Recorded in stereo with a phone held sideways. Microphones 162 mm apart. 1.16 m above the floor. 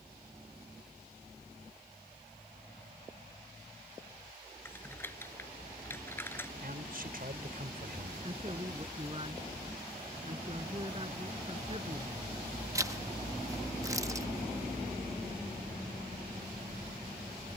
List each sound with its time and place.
4.7 s typing on a keyboard: 15° left (ahead or behind)
6.6 s a man speaking: 60° right (ahead or behind)
8.2 s a man speaking: 35° right (ahead or behind)
12.8 s a zipper: 20° right (ahead or behind)